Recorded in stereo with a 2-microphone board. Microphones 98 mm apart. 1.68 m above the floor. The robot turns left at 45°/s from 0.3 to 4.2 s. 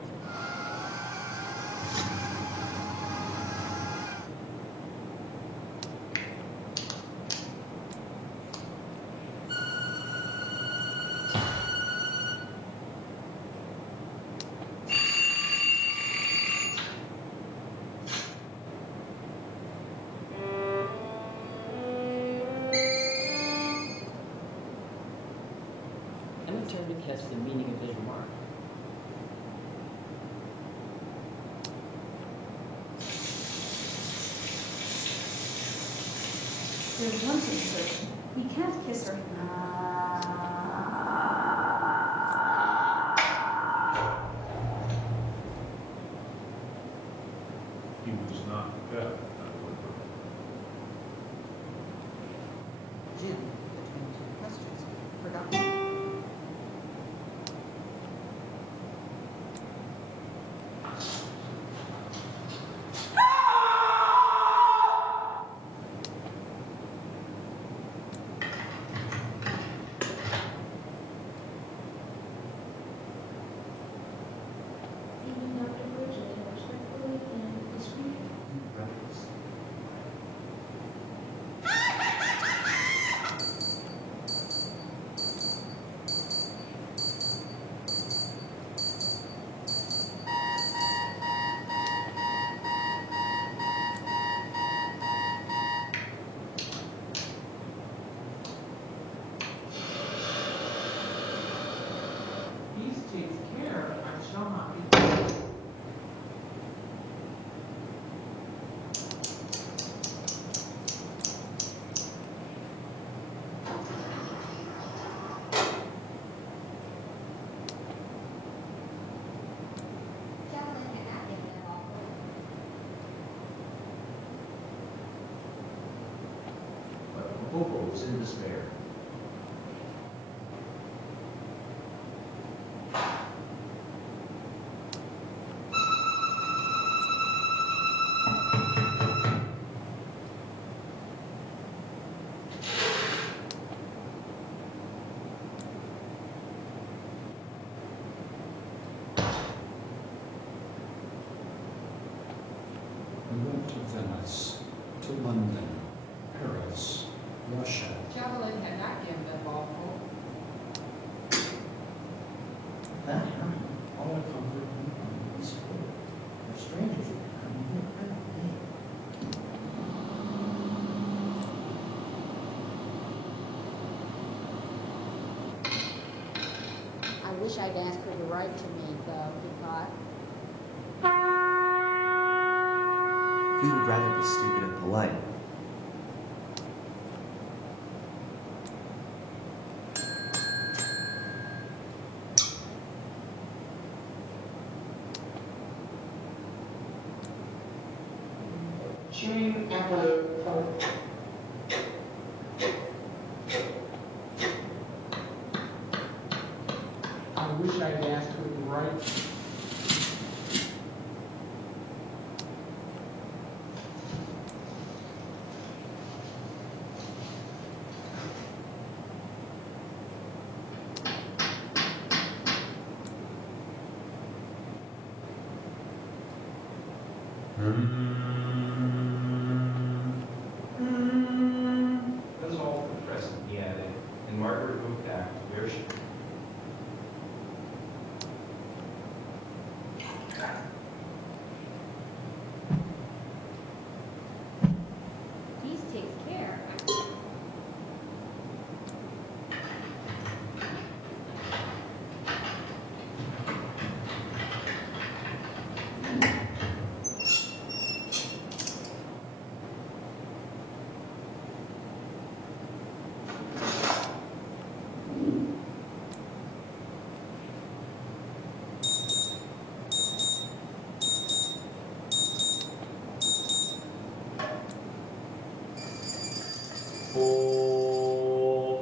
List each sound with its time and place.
1.8 s a splash: 105° right, 0.5 m; by 3.9 s 160° left, 0.5 m
6.2 s a crack: 40° left (ahead or behind), 0.7 m
9.5 s a violin: 50° right (ahead or behind), 0.9 m
11.3 s a gunshot: 50° right (ahead or behind), 1.0 m
14.9 s a phone ringing: 10° left (ahead or behind), 1.0 m
16.8 s a camera shutter: 65° right (ahead or behind), 2.5 m
20.3 s a violin: 45° right (ahead or behind), 1.5 m
22.7 s a ringtone: 20° right (ahead or behind), 0.6 m
26.5 s a man speaking: 60° left (ahead or behind), 0.8 m
33.0 s a running tap: 20° left (ahead or behind), 1.3 m
37.0 s a woman speaking: 25° right (ahead or behind), 1.1 m
39.3 s frying: 5° left (ahead or behind), 1.3 m
43.2 s a sliding door: 15° left (ahead or behind), 1.3 m
48.0 s a man speaking: 10° right (ahead or behind), 1.7 m
53.2 s a man speaking: 35° left (ahead or behind), 1.0 m
55.5 s a guitar: 55° left (ahead or behind), 3 m
60.8 s footsteps: 50° right (ahead or behind), 3 m; by 63.1 s 40° right (ahead or behind), 3.5 m
63.2 s a scream: 20° right (ahead or behind), 0.5 m
68.4 s typing on a keyboard: 35° right (ahead or behind), 1.5 m
70.0 s hammering: 20° left (ahead or behind), 1.2 m
75.2 s a woman speaking: 40° left (ahead or behind), 2.5 m
78.5 s a man speaking: 85° right, 3.5 m
81.6 s laughter: centre (ahead or behind), 0.9 m
83.4 s an alarm: 35° left (ahead or behind), 1.6 m
90.3 s an alarm clock: 30° right (ahead or behind), 1.3 m
95.9 s a crack: 80° left, 1.5 m
99.7 s a hiss: 45° left (ahead or behind), 1.2 m
102.6 s a woman speaking: 35° left (ahead or behind), 3.5 m
104.9 s a door slam: centre (ahead or behind), 1.1 m
108.9 s scissors: 85° right, 0.8 m
113.7 s a sliding door: 50° left (ahead or behind), 2.5 m
120.5 s a woman speaking: 70° left (ahead or behind), 0.9 m
127.1 s a man speaking: 35° left (ahead or behind), 3 m
132.9 s a clap: 70° left (ahead or behind), 3.5 m
135.7 s a violin: 15° left (ahead or behind), 2.5 m
138.3 s knocking: 35° left (ahead or behind), 1.2 m
142.5 s crushing: 60° left (ahead or behind), 3 m
149.2 s a gunshot: 45° right (ahead or behind), 0.7 m
153.3 s a man speaking: 30° right (ahead or behind), 1.3 m
158.1 s a woman speaking: 65° left (ahead or behind), 1.7 m
161.3 s breaking glass: 30° right (ahead or behind), 2.5 m
162.9 s a man speaking: 40° left (ahead or behind), 3.5 m
169.1 s a microwave: 55° right (ahead or behind), 0.6 m
175.6 s a dropped coin: 15° right (ahead or behind), 1.1 m
177.2 s a woman speaking: 40° left (ahead or behind), 0.5 m
181.0 s a trumpet: 60° right (ahead or behind), 0.6 m
183.6 s a man speaking: 35° left (ahead or behind), 0.7 m
189.9 s a buzzer: 20° right (ahead or behind), 0.6 m
192.4 s scissors: 40° right (ahead or behind), 0.6 m
198.4 s chewing: 65° right (ahead or behind), 2.5 m
200.8 s ticking: 60° left (ahead or behind), 3.5 m
205.1 s a clap: 60° left (ahead or behind), 1.1 m
207.3 s a woman speaking: 35° right (ahead or behind), 1.5 m
209.0 s a bird: 60° right (ahead or behind), 1.1 m
213.8 s a drawer: 45° left (ahead or behind), 2.5 m
220.7 s hammering: 30° left (ahead or behind), 1.2 m
227.6 s singing: 20° left (ahead or behind), 1.7 m
232.4 s a man speaking: 50° left (ahead or behind), 4 m
235.9 s snoring: 30° left (ahead or behind), 0.6 m
240.0 s dripping: 60° left (ahead or behind), 1.7 m
242.7 s a whoosh: 10° right (ahead or behind), 0.5 m
245.5 s a woman speaking: 80° left, 0.7 m
246.9 s a cowbell: 50° right (ahead or behind), 0.6 m
249.5 s typing on a keyboard: 75° left (ahead or behind), 3 m
255.7 s a whoosh: 20° left (ahead or behind), 1.1 m
257.0 s dishes clattering: 35° right (ahead or behind), 1.6 m
258.5 s crumpling: 10° left (ahead or behind), 0.9 m
263.3 s cutlery clinking: 20° right (ahead or behind), 1.0 m
264.8 s a whoosh: 75° left (ahead or behind), 3 m
268.8 s an alarm: 80° right, 1.6 m
274.4 s tapping: 40° right (ahead or behind), 3 m
275.8 s keys jangling: 30° right (ahead or behind), 1.2 m
277.1 s singing: 55° left (ahead or behind), 3 m